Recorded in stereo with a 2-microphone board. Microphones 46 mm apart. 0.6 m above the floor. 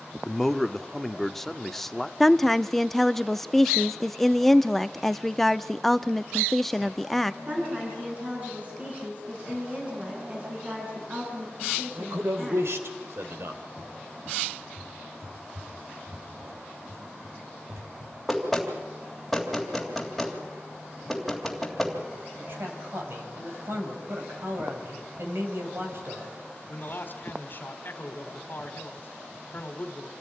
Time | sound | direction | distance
0.2 | a man speaking | 5° left (ahead or behind) | 0.9 m
2.2 | a woman speaking | 5° left (ahead or behind) | 0.6 m
7.5 | a woman speaking | 30° right (ahead or behind) | 7 m
12.0 | a man speaking | 65° right (ahead or behind) | 3 m
13.8 | a cupboard door | 70° right (ahead or behind) | 3.5 m
18.3 | knocking | 5° left (ahead or behind) | 3 m
22.4 | a man speaking | 60° right (ahead or behind) | 4.5 m
26.7 | a man speaking | 50° left (ahead or behind) | 2 m